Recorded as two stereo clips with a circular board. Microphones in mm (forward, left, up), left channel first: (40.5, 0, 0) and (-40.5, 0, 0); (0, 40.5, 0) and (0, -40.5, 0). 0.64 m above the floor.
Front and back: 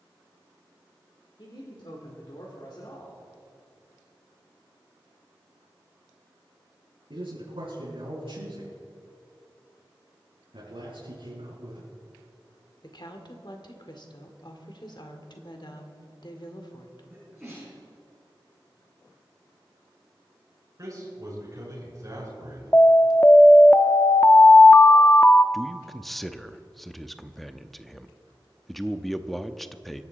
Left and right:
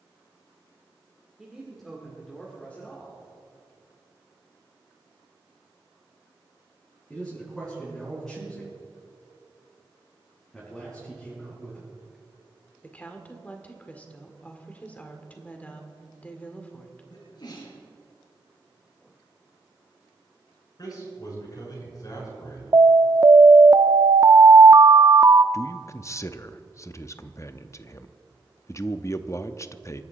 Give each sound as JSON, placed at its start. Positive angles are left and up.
{"t": 1.4, "sound": "a man speaking", "azimuth_deg": -5, "distance_m": 2.5}
{"t": 7.1, "sound": "a man speaking", "azimuth_deg": 175, "distance_m": 5.0}
{"t": 12.8, "sound": "a woman speaking", "azimuth_deg": 20, "distance_m": 1.9}
{"t": 17.1, "sound": "a sneeze", "azimuth_deg": 100, "distance_m": 6.0}
{"t": 20.8, "sound": "a man speaking", "azimuth_deg": 130, "distance_m": 6.5}
{"t": 22.7, "sound": "an alarm", "azimuth_deg": -60, "distance_m": 0.6}
{"t": 25.5, "sound": "a man speaking", "azimuth_deg": 90, "distance_m": 0.7}